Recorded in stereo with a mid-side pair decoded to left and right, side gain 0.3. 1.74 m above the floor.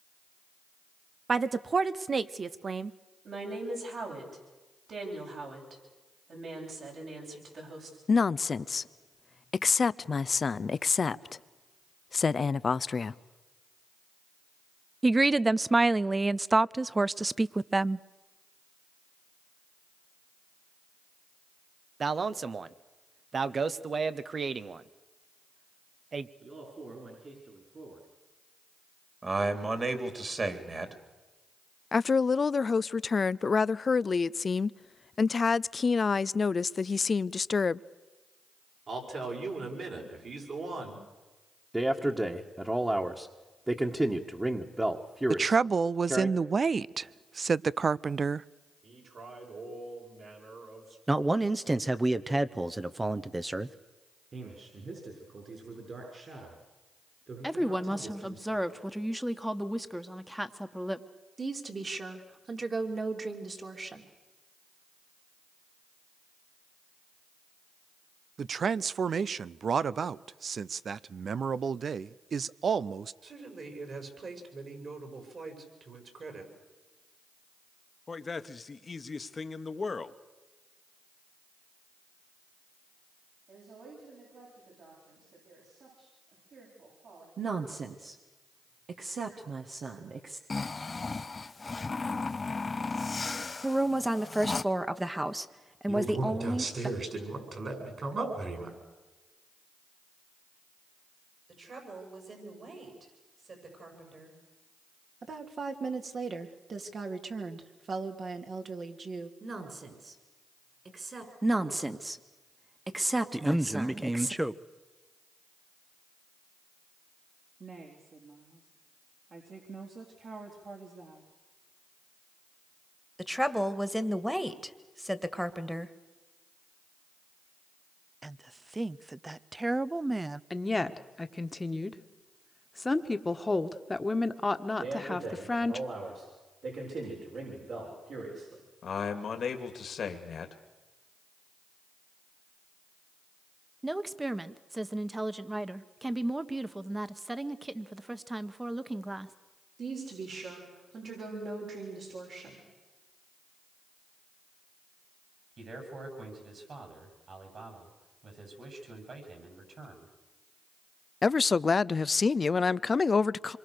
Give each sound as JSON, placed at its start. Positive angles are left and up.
{"t": 1.3, "sound": "a woman speaking", "azimuth_deg": -50, "distance_m": 0.9}
{"t": 3.2, "sound": "a woman speaking", "azimuth_deg": -70, "distance_m": 9.5}
{"t": 8.1, "sound": "a woman speaking", "azimuth_deg": 50, "distance_m": 0.7}
{"t": 15.0, "sound": "a woman speaking", "azimuth_deg": -25, "distance_m": 0.6}
{"t": 22.0, "sound": "a man speaking", "azimuth_deg": -50, "distance_m": 1.1}
{"t": 26.4, "sound": "a man speaking", "azimuth_deg": -50, "distance_m": 6.0}
{"t": 29.2, "sound": "a man speaking", "azimuth_deg": -40, "distance_m": 3.5}
{"t": 31.9, "sound": "a woman speaking", "azimuth_deg": 50, "distance_m": 0.5}
{"t": 38.9, "sound": "a man speaking", "azimuth_deg": -60, "distance_m": 7.0}
{"t": 41.7, "sound": "a man speaking", "azimuth_deg": -15, "distance_m": 2.0}
{"t": 45.3, "sound": "a woman speaking", "azimuth_deg": -45, "distance_m": 0.5}
{"t": 48.8, "sound": "a man speaking", "azimuth_deg": -65, "distance_m": 8.5}
{"t": 51.1, "sound": "a man speaking", "azimuth_deg": -20, "distance_m": 0.9}
{"t": 54.3, "sound": "a man speaking", "azimuth_deg": -50, "distance_m": 7.0}
{"t": 57.4, "sound": "a woman speaking", "azimuth_deg": 0, "distance_m": 1.6}
{"t": 61.4, "sound": "a woman speaking", "azimuth_deg": -40, "distance_m": 3.0}
{"t": 68.4, "sound": "a man speaking", "azimuth_deg": -60, "distance_m": 0.6}
{"t": 73.2, "sound": "a man speaking", "azimuth_deg": -55, "distance_m": 6.5}
{"t": 78.1, "sound": "a man speaking", "azimuth_deg": 45, "distance_m": 1.3}
{"t": 83.5, "sound": "a woman speaking", "azimuth_deg": -70, "distance_m": 10.0}
{"t": 87.4, "sound": "a woman speaking", "azimuth_deg": -65, "distance_m": 1.8}
{"t": 90.5, "sound": "snoring", "azimuth_deg": 40, "distance_m": 0.7}
{"t": 93.6, "sound": "a woman speaking", "azimuth_deg": -15, "distance_m": 1.4}
{"t": 95.9, "sound": "a man speaking", "azimuth_deg": -55, "distance_m": 8.0}
{"t": 101.5, "sound": "a woman speaking", "azimuth_deg": -55, "distance_m": 7.5}
{"t": 105.2, "sound": "a woman speaking", "azimuth_deg": -55, "distance_m": 2.5}
{"t": 109.4, "sound": "a woman speaking", "azimuth_deg": -50, "distance_m": 6.5}
{"t": 111.4, "sound": "a woman speaking", "azimuth_deg": -25, "distance_m": 1.9}
{"t": 113.3, "sound": "a man speaking", "azimuth_deg": -5, "distance_m": 1.1}
{"t": 117.6, "sound": "a woman speaking", "azimuth_deg": -55, "distance_m": 4.0}
{"t": 123.2, "sound": "a woman speaking", "azimuth_deg": 0, "distance_m": 1.9}
{"t": 128.2, "sound": "a woman speaking", "azimuth_deg": -20, "distance_m": 0.8}
{"t": 130.5, "sound": "a woman speaking", "azimuth_deg": 25, "distance_m": 1.6}
{"t": 134.8, "sound": "a man speaking", "azimuth_deg": -70, "distance_m": 7.5}
{"t": 138.8, "sound": "a man speaking", "azimuth_deg": 70, "distance_m": 2.5}
{"t": 143.8, "sound": "a woman speaking", "azimuth_deg": -20, "distance_m": 1.5}
{"t": 149.8, "sound": "a woman speaking", "azimuth_deg": -65, "distance_m": 6.5}
{"t": 155.6, "sound": "a man speaking", "azimuth_deg": -60, "distance_m": 9.0}
{"t": 161.2, "sound": "a man speaking", "azimuth_deg": 45, "distance_m": 0.6}